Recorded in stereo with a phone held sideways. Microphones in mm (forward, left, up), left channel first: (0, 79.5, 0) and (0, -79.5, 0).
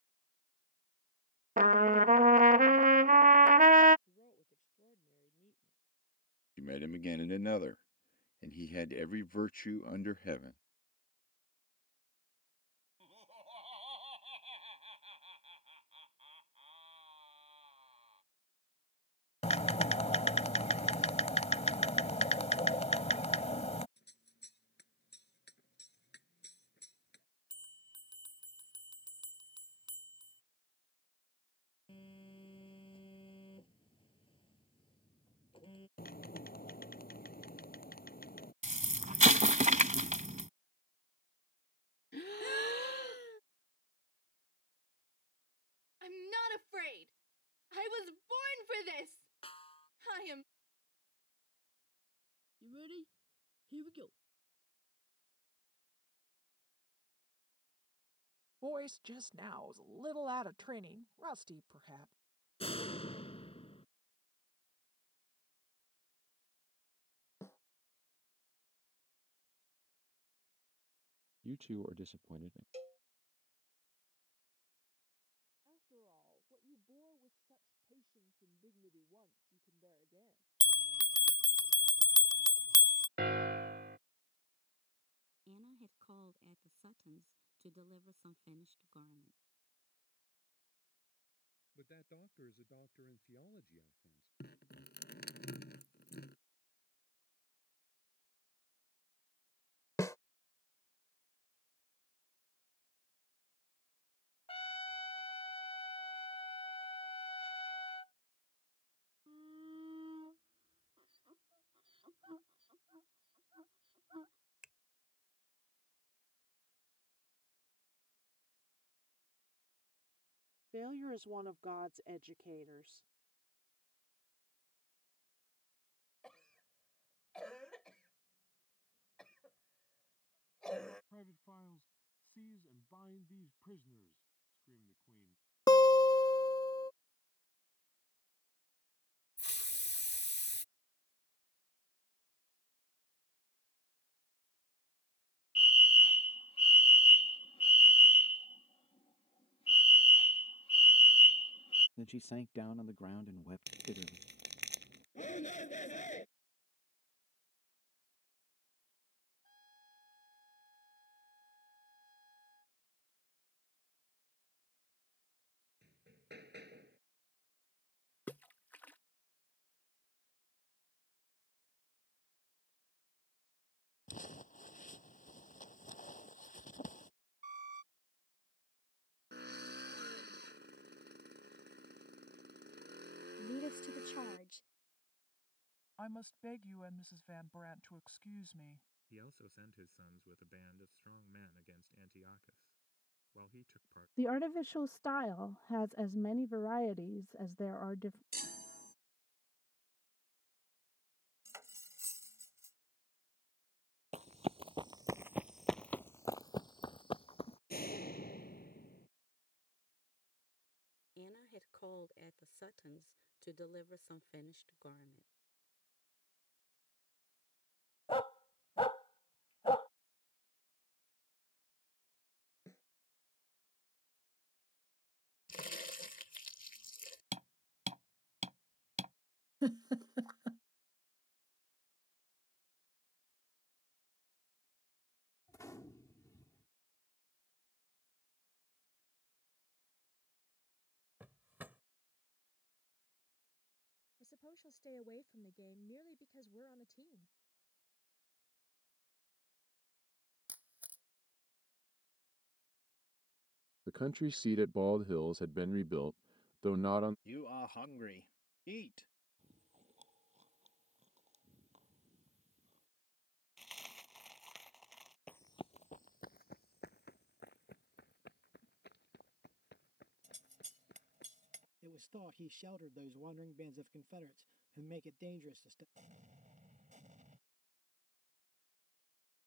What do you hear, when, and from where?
1.6 s a trumpet: 55° right (ahead or behind)
4.1 s a woman speaking: 45° left (ahead or behind)
6.6 s a man speaking: 55° left (ahead or behind)
13.0 s laughter: 40° right (ahead or behind)
19.4 s typing on a keyboard: 40° left (ahead or behind)
24.0 s scissors: 90° left
27.5 s a bell: 25° right (ahead or behind)
31.9 s a phone buzzing: 30° left (ahead or behind)
36.0 s typing on a keyboard: 60° left (ahead or behind)
38.6 s an explosion: 50° right (ahead or behind)
42.1 s a gasp: 80° left
46.0 s a shout: 75° right (ahead or behind)
49.4 s a snare drum: 35° left (ahead or behind)
52.6 s a child speaking: 35° right (ahead or behind)
58.6 s a woman speaking: 25° right (ahead or behind)
62.6 s a door slam: 35° left (ahead or behind)
67.4 s a snare drum: 15° left (ahead or behind)
71.4 s a man speaking: 40° right (ahead or behind)
72.7 s a cowbell: 40° right (ahead or behind)
75.7 s a woman speaking: 25° right (ahead or behind)
80.6 s a bell: 20° left (ahead or behind)
83.2 s a piano: 80° right
85.5 s a woman speaking: 40° right (ahead or behind)
91.8 s a man speaking: 65° left (ahead or behind)
94.4 s dripping: 75° left (ahead or behind)
100.0 s a snare drum: 20° left (ahead or behind)
104.5 s a trumpet: 35° left (ahead or behind)
109.3 s a shout: 30° right (ahead or behind)
114.6 s a finger snap: 5° right (ahead or behind)
120.7 s a woman speaking: 55° right (ahead or behind)
126.2 s a cough: 5° left (ahead or behind)
131.1 s a man speaking: 10° left (ahead or behind)
135.7 s a guitar: 20° left (ahead or behind)
139.4 s a hiss: 85° left
145.6 s a fire alarm: 35° left (ahead or behind)
152.0 s a man speaking: 40° left (ahead or behind)
153.7 s crumpling: 85° right
155.2 s a shout: 45° left (ahead or behind)
159.4 s a trumpet: 55° right (ahead or behind)
165.8 s hammering: 85° right
168.3 s a splash: 10° left (ahead or behind)
174.1 s crumpling: 50° left (ahead or behind)
177.4 s a squeak: 50° right (ahead or behind)
179.3 s a drill: 85° right
183.4 s a woman speaking: 50° left (ahead or behind)
186.0 s a woman speaking: 10° left (ahead or behind)
189.1 s a man speaking: 65° right (ahead or behind)
194.2 s a woman speaking: 20° left (ahead or behind)
198.3 s a chime: 65° right (ahead or behind)
201.4 s cutlery clinking: 15° right (ahead or behind)
204.1 s running footsteps: 45° right (ahead or behind); by 207.6 s 35° left (ahead or behind)
207.7 s a door slam: 65° left (ahead or behind)
211.2 s a woman speaking: 80° left
218.1 s a dog barking: 35° left (ahead or behind)
222.7 s a snare drum: 15° left (ahead or behind)
225.5 s a crack: 55° left (ahead or behind)
227.3 s hammering: 45° right (ahead or behind)
229.6 s a giggle: 25° right (ahead or behind)
235.5 s a gunshot: 20° left (ahead or behind)
241.2 s a drawer: 10° right (ahead or behind)
244.2 s a woman speaking: 20° left (ahead or behind)
250.5 s a camera shutter: 10° right (ahead or behind)
253.9 s a man speaking: 30° right (ahead or behind)
257.2 s a man speaking: 60° left (ahead or behind)
259.4 s chewing: 45° right (ahead or behind)
263.6 s a dropped coin: centre (ahead or behind)
265.3 s running footsteps: 5° left (ahead or behind); by 271.2 s 85° left
270.2 s scissors: 45° right (ahead or behind)
271.8 s a man speaking: 50° right (ahead or behind)
275.9 s an explosion: 45° right (ahead or behind)